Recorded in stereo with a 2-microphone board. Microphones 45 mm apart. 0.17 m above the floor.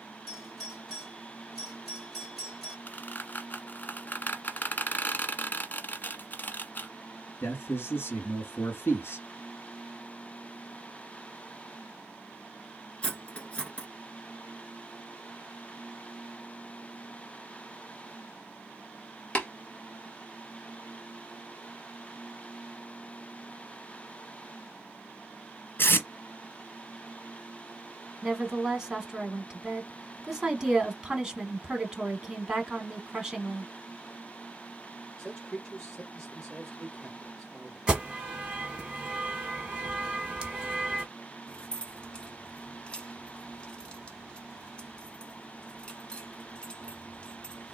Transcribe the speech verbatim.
Death is the signal for a feast. Nevertheless, after I went to bed, this idea of punishment and purgatory came back on me crushingly. Such creatures sentence themselves to be captives.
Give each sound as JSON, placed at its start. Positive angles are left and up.
{"t": 0.3, "sound": "a doorbell", "side_deg": -10, "distance_m": 3.5}
{"t": 2.9, "sound": "a squeak", "side_deg": 45, "distance_m": 0.8}
{"t": 7.4, "sound": "a man speaking", "side_deg": 55, "distance_m": 2.5}
{"t": 13.0, "sound": "cutlery clinking", "side_deg": 30, "distance_m": 1.4}
{"t": 19.4, "sound": "tapping", "side_deg": 25, "distance_m": 1.7}
{"t": 25.8, "sound": "tape being pulled", "side_deg": 50, "distance_m": 1.9}
{"t": 28.2, "sound": "a woman speaking", "side_deg": -15, "distance_m": 1.2}
{"t": 35.2, "sound": "a man speaking", "side_deg": -5, "distance_m": 3.0}
{"t": 37.9, "sound": "an alarm", "side_deg": -20, "distance_m": 1.3}
{"t": 41.5, "sound": "keys jangling", "side_deg": 20, "distance_m": 1.2}